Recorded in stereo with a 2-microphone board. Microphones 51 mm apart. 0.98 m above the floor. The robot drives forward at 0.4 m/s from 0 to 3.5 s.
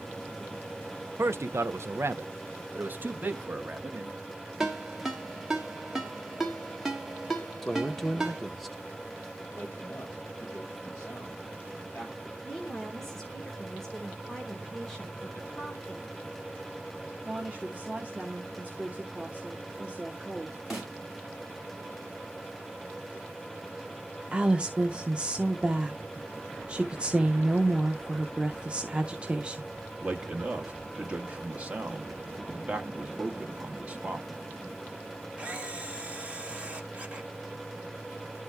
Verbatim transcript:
First he thought it was a rabbit, but it was too big for a rabbit. So I went to an oculist. Meanwhile, Missus Weekly is getting quite impatient with the coffee. Barnishwood sliced lemon and sprigs of parsley and serve cold. Alice Wilson so bad. She could say no more for her breathless agitation. Like enough, to judge from the sound, that the fact was broken on the spot.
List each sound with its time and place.
1.2 s a man speaking: 60° right (ahead or behind), 0.6 m; by 4.2 s 30° right (ahead or behind), 1.0 m
4.6 s a ringtone: 10° right (ahead or behind), 1.3 m
7.6 s a man speaking: 5° left (ahead or behind), 1.0 m
9.5 s a man speaking: 20° left (ahead or behind), 6.5 m
12.4 s a woman speaking: 10° left (ahead or behind), 1.3 m
17.2 s a woman speaking: 25° right (ahead or behind), 1.8 m
20.7 s a snare drum: 10° right (ahead or behind), 3 m
24.3 s a woman speaking: 20° right (ahead or behind), 0.7 m
30.0 s a man speaking: 25° right (ahead or behind), 1.3 m
35.4 s a camera shutter: 25° right (ahead or behind), 1.1 m